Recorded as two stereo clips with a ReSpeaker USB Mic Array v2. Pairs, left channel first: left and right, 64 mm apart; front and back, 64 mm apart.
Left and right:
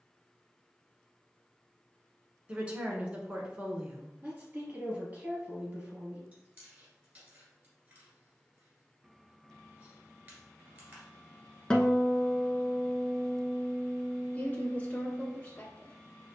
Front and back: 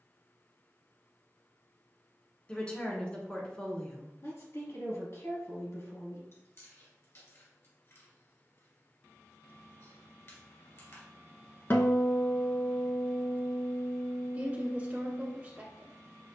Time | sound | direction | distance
2.5 | a woman speaking | 50° right | 1.1 m
4.2 | a woman speaking | 25° right | 2.0 m
6.3 | chewing | 25° right | 1.7 m
11.7 | a guitar | 25° left | 0.7 m
14.3 | a woman speaking | 135° left | 1.4 m